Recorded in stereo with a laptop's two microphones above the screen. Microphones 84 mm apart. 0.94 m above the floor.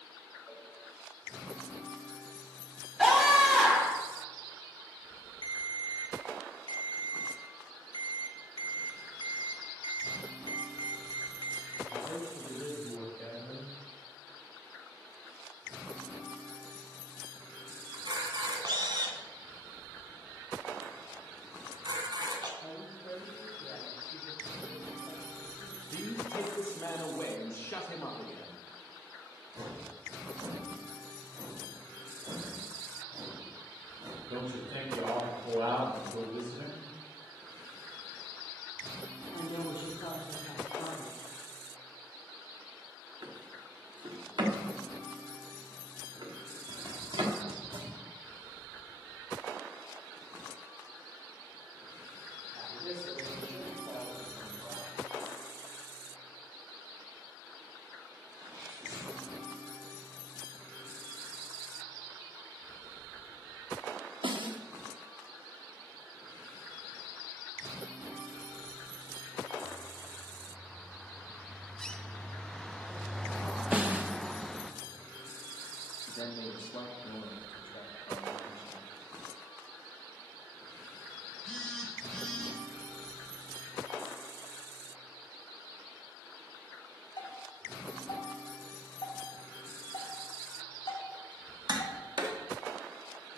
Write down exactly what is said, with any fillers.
Take this man away and shut him up again. Don't you think you ought to pull out and go listening? I know what you thought of that party. Then they were slight going to that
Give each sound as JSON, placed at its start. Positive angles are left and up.
{"t": 0.5, "sound": "a cowbell", "side_deg": -30, "distance_m": 3.0}
{"t": 3.0, "sound": "a scream", "side_deg": 0, "distance_m": 3.5}
{"t": 5.4, "sound": "a ringtone", "side_deg": 70, "distance_m": 0.7}
{"t": 11.9, "sound": "a man speaking", "side_deg": 30, "distance_m": 3.5}
{"t": 17.9, "sound": "a camera shutter", "side_deg": -60, "distance_m": 1.8}
{"t": 22.6, "sound": "a woman speaking", "side_deg": 40, "distance_m": 5.0}
{"t": 25.9, "sound": "a man speaking", "side_deg": 30, "distance_m": 1.2}
{"t": 29.5, "sound": "a whoosh", "side_deg": -55, "distance_m": 5.5}
{"t": 34.3, "sound": "a man speaking", "side_deg": -75, "distance_m": 3.5}
{"t": 39.3, "sound": "a woman speaking", "side_deg": 80, "distance_m": 2.0}
{"t": 43.2, "sound": "a drawer", "side_deg": -60, "distance_m": 1.1}
{"t": 46.7, "sound": "a zipper", "side_deg": -75, "distance_m": 2.0}
{"t": 52.5, "sound": "a man speaking", "side_deg": -55, "distance_m": 3.0}
{"t": 58.3, "sound": "a sneeze", "side_deg": -50, "distance_m": 1.7}
{"t": 64.2, "sound": "a snare drum", "side_deg": -70, "distance_m": 0.9}
{"t": 69.6, "sound": "a bird", "side_deg": 10, "distance_m": 0.6}
{"t": 73.7, "sound": "a snare drum", "side_deg": -15, "distance_m": 1.0}
{"t": 76.0, "sound": "a man speaking", "side_deg": 75, "distance_m": 1.5}
{"t": 81.5, "sound": "a phone buzzing", "side_deg": 10, "distance_m": 3.0}
{"t": 87.2, "sound": "dripping", "side_deg": 75, "distance_m": 3.0}
{"t": 91.7, "sound": "tapping", "side_deg": -60, "distance_m": 1.0}